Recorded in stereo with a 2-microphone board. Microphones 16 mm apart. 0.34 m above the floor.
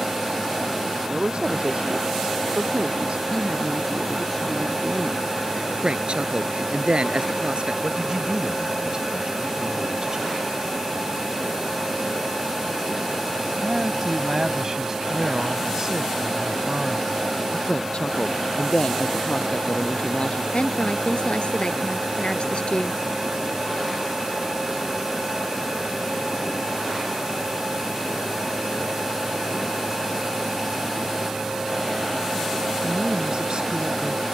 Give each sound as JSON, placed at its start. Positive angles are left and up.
{"t": 1.1, "sound": "a man speaking", "side_deg": -65}
{"t": 3.3, "sound": "a woman speaking", "side_deg": 10}
{"t": 5.8, "sound": "a woman speaking", "side_deg": -80}
{"t": 7.8, "sound": "a man speaking", "side_deg": -45}
{"t": 13.6, "sound": "a man speaking", "side_deg": -35}
{"t": 17.7, "sound": "a woman speaking", "side_deg": 75}
{"t": 20.5, "sound": "a woman speaking", "side_deg": 75}
{"t": 32.8, "sound": "a woman speaking", "side_deg": -60}